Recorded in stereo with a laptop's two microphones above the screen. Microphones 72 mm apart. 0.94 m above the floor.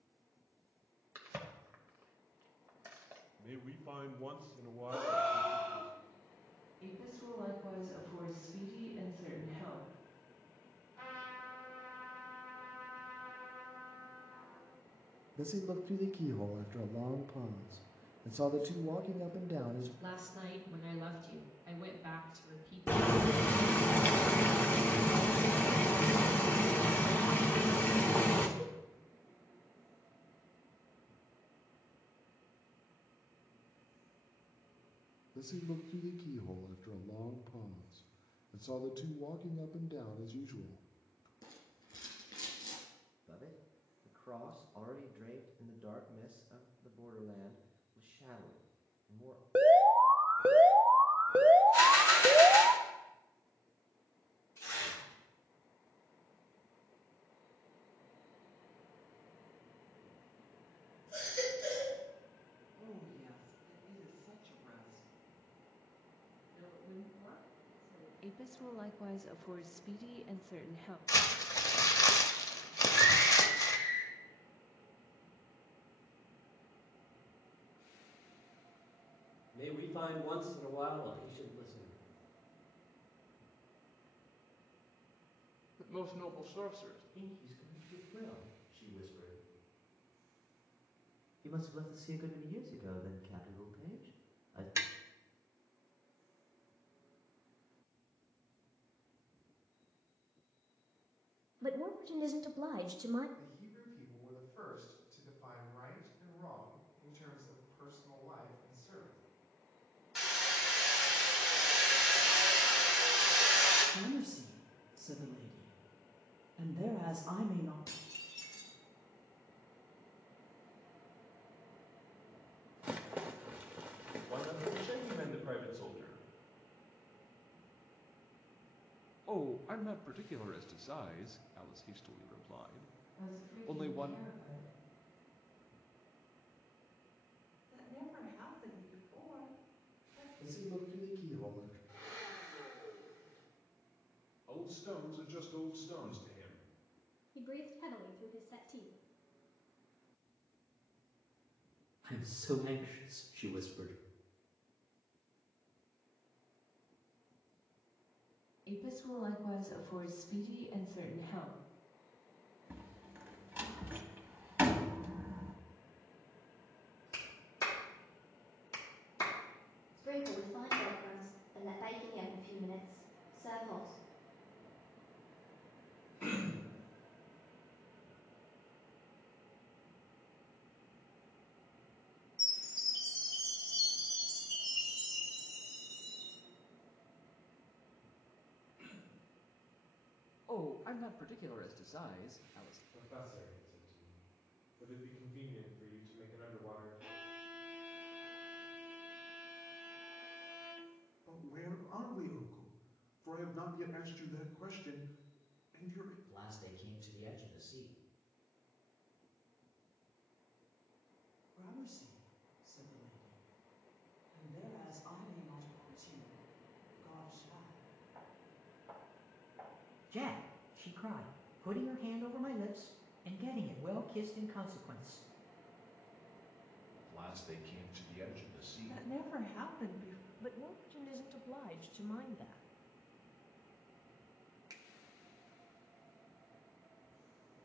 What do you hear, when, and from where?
1.1 s a crack: 40° right (ahead or behind), 0.9 m
3.4 s a man speaking: 25° right (ahead or behind), 1.0 m
4.9 s a gasp: 25° right (ahead or behind), 2.5 m
6.8 s a woman speaking: 10° right (ahead or behind), 2.5 m
11.0 s a trumpet: 20° left (ahead or behind), 2.5 m
15.4 s a man speaking: 35° right (ahead or behind), 0.7 m
20.0 s a woman speaking: 60° right (ahead or behind), 2 m
22.9 s boiling: 30° left (ahead or behind), 0.8 m
28.6 s a cowbell: 15° right (ahead or behind), 3.5 m
35.4 s a man speaking: 75° left (ahead or behind), 0.7 m
41.4 s a rattle: 70° left (ahead or behind), 2.5 m
43.3 s a man speaking: 20° right (ahead or behind), 0.6 m
49.5 s an alarm: 20° right (ahead or behind), 0.6 m
51.7 s a camera shutter: 35° left (ahead or behind), 3.5 m
54.6 s tearing paper: 45° left (ahead or behind), 2.5 m
61.1 s a baby crying: 15° left (ahead or behind), 4.5 m
62.8 s a woman speaking: 15° right (ahead or behind), 2.5 m
66.5 s a woman speaking: 70° left (ahead or behind), 5 m
68.2 s a woman speaking: 5° left (ahead or behind), 0.5 m
71.1 s crumpling: 55° left (ahead or behind), 0.7 m
72.8 s a scream: 10° right (ahead or behind), 2.5 m
79.5 s a man speaking: 60° left (ahead or behind), 1.6 m
85.8 s a woman speaking: 5° right (ahead or behind), 1.1 m
87.1 s a man speaking: centre (ahead or behind), 4 m
91.4 s a man speaking: 75° right (ahead or behind), 1.5 m
94.8 s tapping: 45° right (ahead or behind), 0.6 m
101.6 s a woman speaking: 60° right (ahead or behind), 0.8 m
103.4 s a man speaking: 45° left (ahead or behind), 3.5 m
110.2 s hammering: 5° right (ahead or behind), 2.5 m
113.9 s a woman speaking: 60° right (ahead or behind), 1.1 m
117.9 s dishes clattering: 60° left (ahead or behind), 1.0 m
122.8 s a rattle: 25° right (ahead or behind), 0.7 m
124.3 s a man speaking: 45° right (ahead or behind), 3 m
129.3 s a man speaking: 5° left (ahead or behind), 0.5 m
133.2 s a woman speaking: 35° left (ahead or behind), 4 m
137.7 s a woman speaking: 30° right (ahead or behind), 3.5 m
140.4 s a man speaking: 20° left (ahead or behind), 3 m
141.9 s a blender: 30° left (ahead or behind), 4 m
144.5 s a man speaking: 25° left (ahead or behind), 3 m
147.3 s a woman speaking: 65° left (ahead or behind), 1.8 m
152.0 s a man speaking: 70° right (ahead or behind), 1.0 m
158.7 s a woman speaking: 80° left, 1.7 m
162.7 s a door slam: 30° right (ahead or behind), 1.1 m
167.1 s a clap: 50° left (ahead or behind), 1.8 m
170.0 s a woman speaking: 40° left (ahead or behind), 2.5 m
176.2 s throat clearing: 20° left (ahead or behind), 2.5 m
182.4 s a chime: 50° right (ahead or behind), 1.6 m
188.8 s throat clearing: 15° right (ahead or behind), 1.7 m
190.5 s a man speaking: 55° left (ahead or behind), 0.6 m
192.9 s a man speaking: 20° left (ahead or behind), 4 m
197.0 s a violin: 20° right (ahead or behind), 1.0 m
201.3 s a man speaking: 55° left (ahead or behind), 1.7 m
206.2 s a man speaking: 70° left (ahead or behind), 3.5 m
211.6 s a woman speaking: 50° left (ahead or behind), 3.5 m
218.2 s footsteps: 40° right (ahead or behind), 3 m; by 219.7 s 25° right (ahead or behind), 3.5 m
220.1 s a man speaking: 30° right (ahead or behind), 0.8 m
227.1 s a man speaking: 30° right (ahead or behind), 1.8 m
228.9 s a woman speaking: 20° left (ahead or behind), 1.0 m
230.4 s a woman speaking: 20° left (ahead or behind), 0.8 m
234.7 s a finger snap: 55° right (ahead or behind), 0.6 m